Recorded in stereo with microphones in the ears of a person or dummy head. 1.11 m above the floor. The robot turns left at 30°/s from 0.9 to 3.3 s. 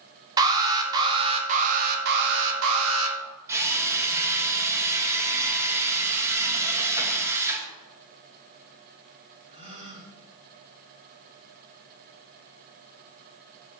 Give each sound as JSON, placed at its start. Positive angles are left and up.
{"t": 0.4, "sound": "an alarm", "azimuth_deg": -20, "distance_m": 1.4}
{"t": 3.5, "sound": "a drill", "side_deg": -15, "distance_m": 1.4}
{"t": 9.5, "sound": "a gasp", "side_deg": -30, "distance_m": 1.7}